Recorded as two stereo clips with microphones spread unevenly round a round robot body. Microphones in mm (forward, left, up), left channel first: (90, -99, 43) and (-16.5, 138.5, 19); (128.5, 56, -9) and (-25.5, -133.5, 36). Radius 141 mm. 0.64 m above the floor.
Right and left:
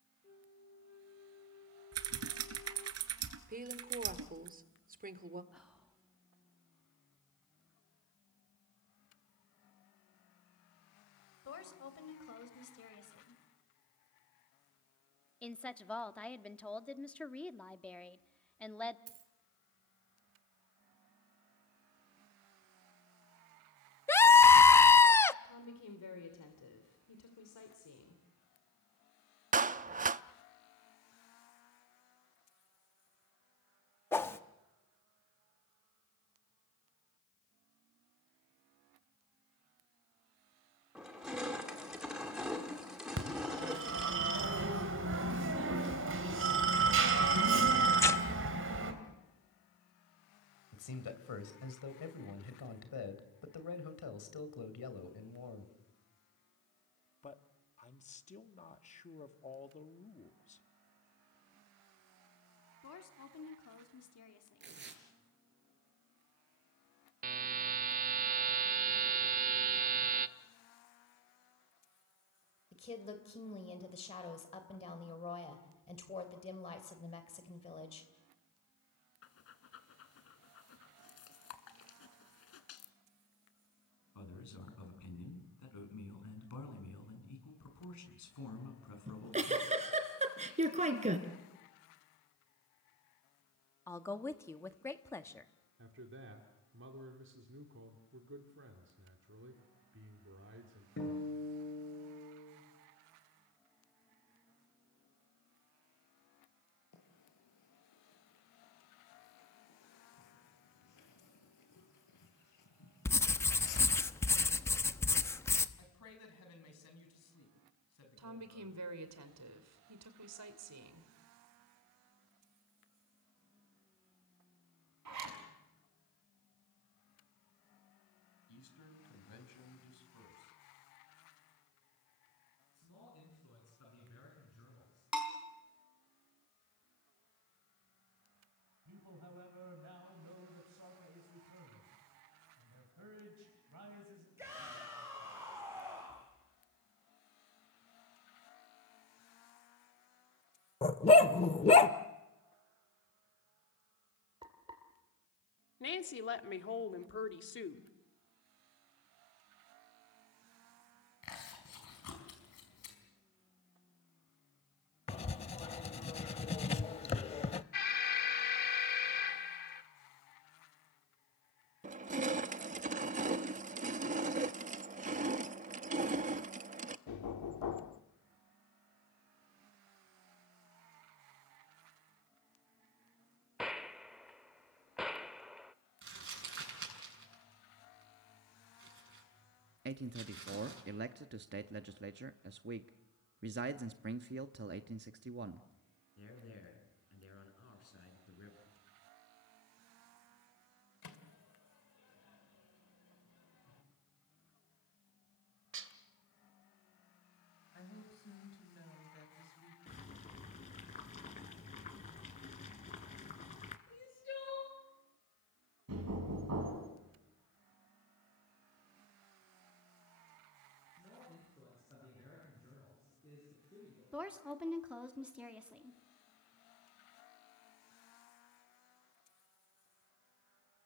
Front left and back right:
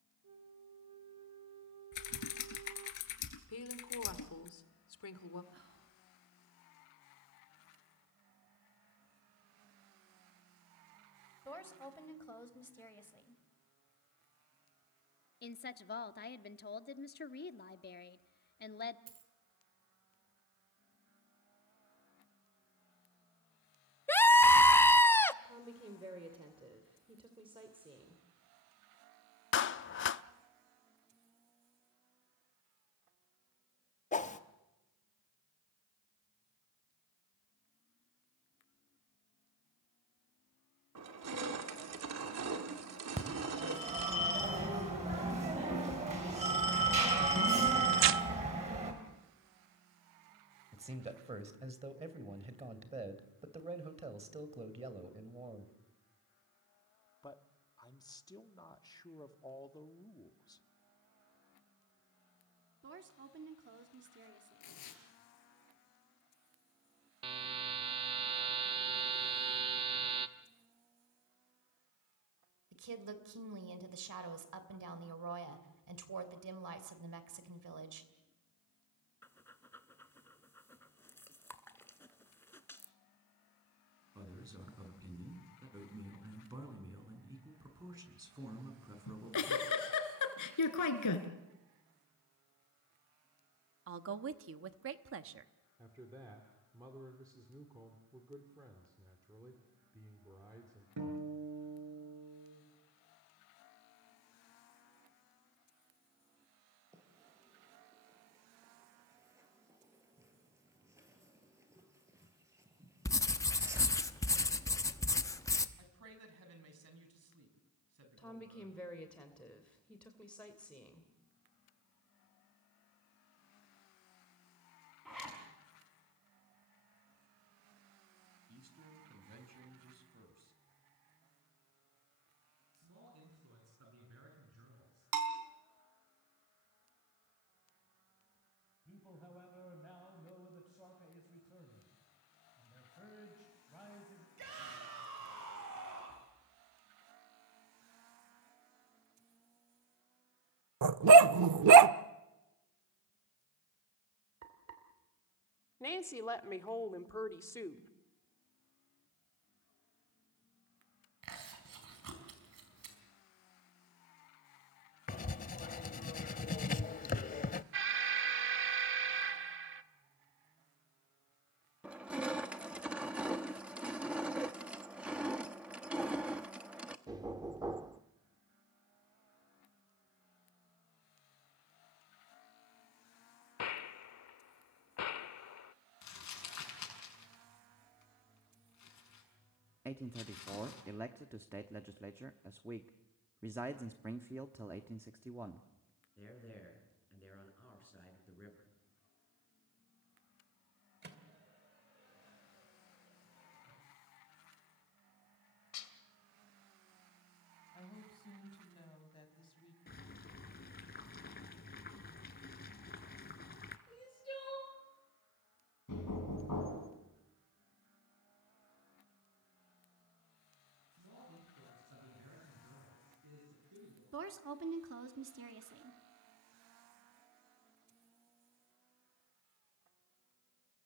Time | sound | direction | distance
0.2 | a flute | 130° right | 2.5 m
1.9 | typing on a keyboard | 85° left | 1.5 m
3.5 | a woman speaking | 60° left | 1.8 m
5.5 | whispering | 165° right | 1.1 m
11.4 | a woman speaking | 30° right | 3 m
15.4 | a woman speaking | 25° left | 1.0 m
19.1 | a dropped coin | 170° left | 1.5 m
24.1 | a scream | 15° left | 0.6 m
25.4 | a woman speaking | 55° right | 3 m
29.5 | a clap | 60° left | 0.6 m
34.1 | a whoosh | 20° left | 1.1 m
41.0 | crushing | 160° right | 2.5 m
43.2 | a phone ringing | 160° left | 3 m
47.9 | tearing paper | 145° right | 0.6 m
50.7 | a man speaking | 60° right | 3 m
57.2 | a man speaking | 5° right | 1.4 m
62.8 | a woman speaking | 85° right | 1.9 m
64.6 | tearing paper | 65° left | 4.5 m
67.2 | a buzzer | 155° left | 0.6 m
72.7 | a woman speaking | 135° right | 3 m
79.2 | breathing | 35° right | 1.4 m
84.2 | a man speaking | 55° right | 7 m
89.1 | a giggle | 50° left | 2.5 m
93.9 | a woman speaking | 145° right | 1.1 m
95.8 | a man speaking | 145° left | 2.5 m
101.0 | a guitar | 120° right | 7.5 m
106.9 | a bird | 50° right | 5.5 m
113.0 | writing | 15° left | 1.1 m
115.8 | a man speaking | 105° right | 5.5 m
118.2 | a woman speaking | 135° left | 2.5 m
125.0 | a zipper | 140° left | 6.5 m
128.5 | a man speaking | 75° right | 4 m
132.8 | a man speaking | 105° right | 7.5 m
135.1 | a bell | 160° right | 3.5 m
138.8 | a man speaking | 140° left | 4 m
144.4 | a shout | 165° right | 4.5 m
150.8 | a dog barking | 135° right | 0.6 m
154.4 | frying | 175° right | 3 m
155.8 | a woman speaking | 20° right | 1.7 m
161.2 | chewing | 105° right | 4.5 m
165.1 | writing | 10° right | 0.6 m
167.7 | an alarm | 110° right | 1.2 m
171.8 | crushing | 130° left | 0.7 m
177.1 | knocking | 50° right | 1.0 m
183.6 | a gunshot | 25° left | 0.7 m
186.0 | crumpling | 75° left | 7 m
189.8 | a man speaking | 140° left | 0.7 m
196.2 | a man speaking | 30° right | 9 m
201.0 | a microwave | 80° right | 2.5 m
205.7 | dishes clattering | 75° left | 2.5 m
207.7 | a woman speaking | 20° right | 6 m
209.9 | boiling | 5° right | 1.8 m
213.9 | crying | 20° right | 9 m
215.9 | knocking | 85° left | 3.5 m
220.9 | a man speaking | 145° right | 9.5 m
224.1 | a woman speaking | 165° right | 1.6 m